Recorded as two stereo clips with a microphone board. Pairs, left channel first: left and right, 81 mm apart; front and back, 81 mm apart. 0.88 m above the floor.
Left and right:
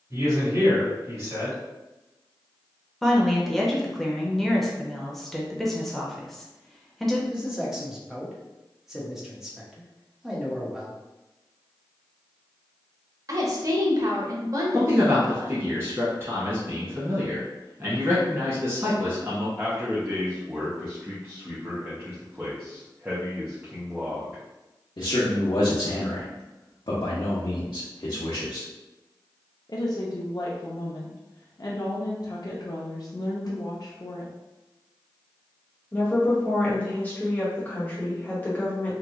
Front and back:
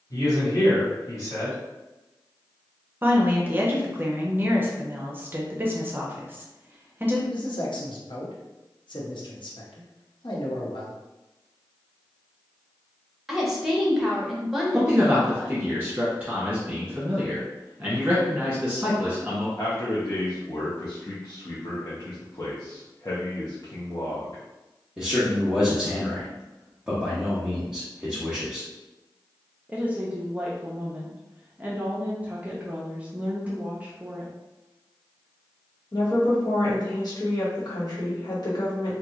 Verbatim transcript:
"He isn't here," he said. Finally, at the edge of the clearing nearest the mills stood the business office, and his "Missus Exum's boat," said Mister Inspector. "I know her well." I have staining power in abundance. Something about the figure struck Tom as being familiar, and he recognized a cyclist a moment. After a day's work, a street sweeper enters the place, heavy as King Log. It certainly was his handwriting, but by no means his wishes. It is a delightful moment, and all Nantucket dwellers learn to watch for it. Never before in the history of the country had the government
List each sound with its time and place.
0.1 s a man speaking: 35° right, 2.0 m
3.0 s a woman speaking: 170° left, 0.7 m
7.3 s a man speaking: 5° right, 1.1 m
13.3 s a woman speaking: 95° right, 0.9 m
14.7 s a man speaking: 125° right, 1.1 m
19.6 s a man speaking: 30° right, 0.8 m
25.0 s a man speaking: 95° left, 0.8 m
29.7 s a woman speaking: 110° left, 0.6 m
35.9 s a woman speaking: 20° left, 1.3 m